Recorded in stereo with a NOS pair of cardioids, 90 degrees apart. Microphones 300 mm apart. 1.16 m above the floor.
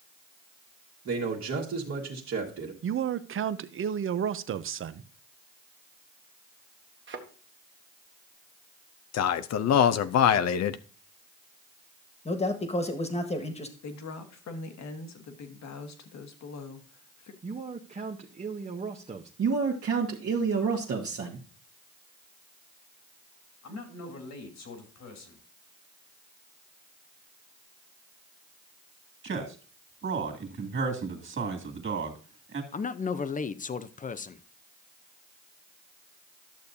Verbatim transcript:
They know just as much as Jeff did. You are Count Ilya Rostov's son. Besides, the laws are violated. No doubt because it was not their interest. They dropped from the ends of the big boughs to those below. You are Count Ilya Rostov's. You are Count Ilya Rostov's son. I'm not an overlaid sort of person. Chest, broad in comparison to the size of the dog, and I'm not an overlaid sort of person.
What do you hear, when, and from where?
1.1 s a man speaking: 55° right, 1.8 m
2.8 s a man speaking: 45° right, 0.7 m
7.1 s a thud: 40° right, 1.6 m
9.1 s a man speaking: 60° left, 0.6 m
12.2 s a man speaking: 20° left, 1.6 m
13.8 s a woman speaking: 65° left, 1.5 m
17.4 s a man speaking: 25° right, 0.8 m
19.4 s a man speaking: 50° right, 1.4 m
23.6 s a man speaking: 70° left, 2.5 m
29.2 s a man speaking: 40° right, 2.5 m
32.7 s a man speaking: 25° left, 0.6 m